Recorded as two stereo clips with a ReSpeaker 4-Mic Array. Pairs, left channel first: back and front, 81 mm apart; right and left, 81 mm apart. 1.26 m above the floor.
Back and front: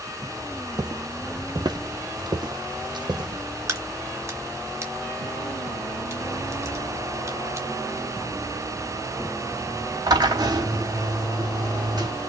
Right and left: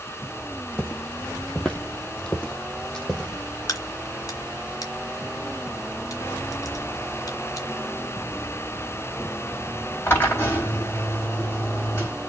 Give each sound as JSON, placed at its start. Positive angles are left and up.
{"t": 0.8, "sound": "footsteps", "azimuth_deg": -15, "distance_m": 2.0}
{"t": 3.7, "sound": "a crack", "azimuth_deg": -50, "distance_m": 2.5}
{"t": 10.1, "sound": "a drill", "azimuth_deg": -25, "distance_m": 4.0}